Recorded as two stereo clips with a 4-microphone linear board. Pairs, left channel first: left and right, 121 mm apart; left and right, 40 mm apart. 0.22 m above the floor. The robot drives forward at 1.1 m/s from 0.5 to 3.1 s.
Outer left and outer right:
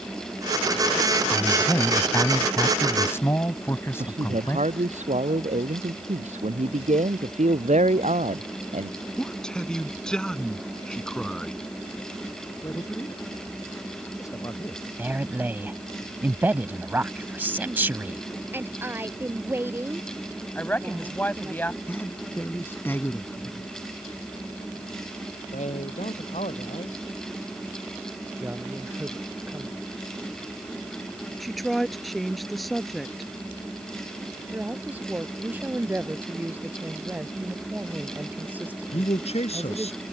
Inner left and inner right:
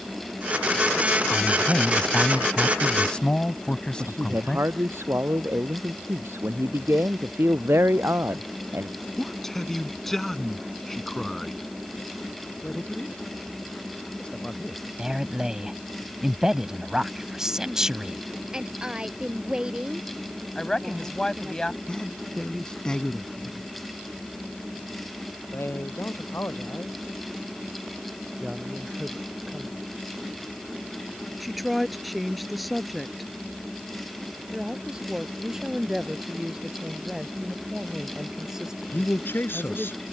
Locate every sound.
1.3 s a man speaking: 20° left (ahead or behind)
4.0 s a man speaking: 75° right (ahead or behind)
9.2 s a man speaking: 5° left (ahead or behind)
12.6 s a man speaking: 25° left (ahead or behind)
15.0 s a man speaking: 15° right (ahead or behind)
18.5 s a woman speaking: 20° right (ahead or behind)
20.6 s a woman speaking: 15° left (ahead or behind)
21.9 s a man speaking: 20° left (ahead or behind)
25.5 s a man speaking: 75° left (ahead or behind)
28.4 s a man speaking: 15° right (ahead or behind)
31.4 s a woman speaking: centre (ahead or behind)
34.5 s a woman speaking: 15° right (ahead or behind)
38.9 s a man speaking: 60° left (ahead or behind)